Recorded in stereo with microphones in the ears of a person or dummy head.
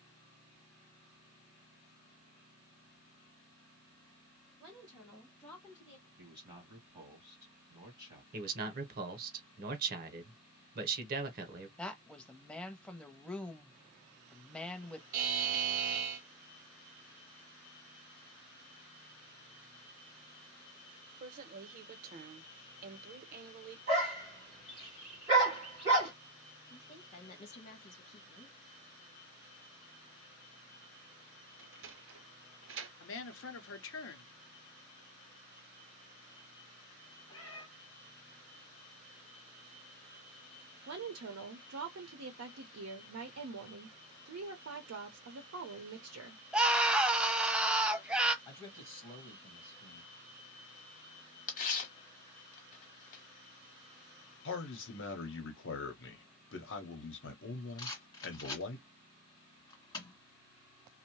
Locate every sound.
4.6 s a woman speaking: 25° right (ahead or behind), 1.3 m; by 6.1 s 30° left (ahead or behind), 1.1 m
6.2 s a man speaking: 25° right (ahead or behind), 1.7 m
8.3 s a man speaking: 50° right (ahead or behind), 0.9 m
11.8 s a woman speaking: 5° left (ahead or behind), 0.7 m
15.1 s a buzzer: 50° right (ahead or behind), 0.6 m
21.2 s a woman speaking: 45° right (ahead or behind), 0.8 m
23.9 s a dog barking: 30° right (ahead or behind), 1.8 m
26.7 s a woman speaking: 40° left (ahead or behind), 1.2 m
31.6 s a sliding door: 60° right (ahead or behind), 0.6 m
33.0 s a woman speaking: 60° left (ahead or behind), 0.7 m
37.3 s a cat meowing: 20° left (ahead or behind), 1.7 m
40.9 s a woman speaking: 70° right (ahead or behind), 0.7 m
46.5 s a scream: 5° right (ahead or behind), 0.7 m
48.5 s a man speaking: 15° left (ahead or behind), 1.7 m
51.5 s tearing paper: 45° left (ahead or behind), 1.2 m
54.5 s a man speaking: 60° left (ahead or behind), 0.9 m
57.8 s a rattle: 15° left (ahead or behind), 2 m